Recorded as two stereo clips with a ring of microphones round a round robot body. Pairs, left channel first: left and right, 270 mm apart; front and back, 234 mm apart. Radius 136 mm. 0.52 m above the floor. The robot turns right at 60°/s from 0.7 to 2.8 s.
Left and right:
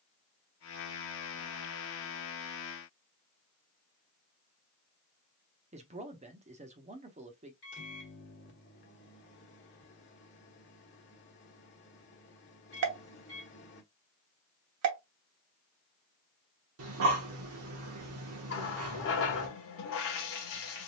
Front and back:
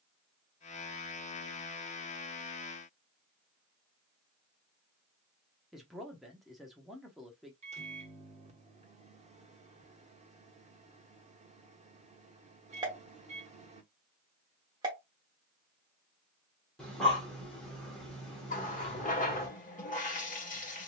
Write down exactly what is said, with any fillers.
His Broadbent is as wonderful a fig-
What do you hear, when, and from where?
5.7 s a man speaking: 90° right, 0.8 m
7.6 s a microwave: 125° left, 1.3 m
12.8 s a pop: 110° right, 0.9 m
16.8 s breathing: 85° right, 1.1 m
18.5 s a running tap: 55° left, 1.1 m